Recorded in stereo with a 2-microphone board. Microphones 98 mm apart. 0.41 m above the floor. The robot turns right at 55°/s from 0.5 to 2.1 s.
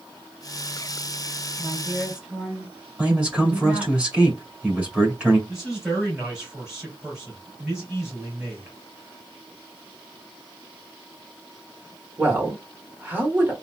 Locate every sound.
1.6 s a woman speaking: 25° right (ahead or behind), 1.5 m; by 4.0 s 10° right (ahead or behind), 1.5 m
3.0 s a man speaking: 15° right (ahead or behind), 1.8 m
5.5 s a man speaking: 5° right (ahead or behind), 3 m
12.2 s a man speaking: 20° right (ahead or behind), 1.5 m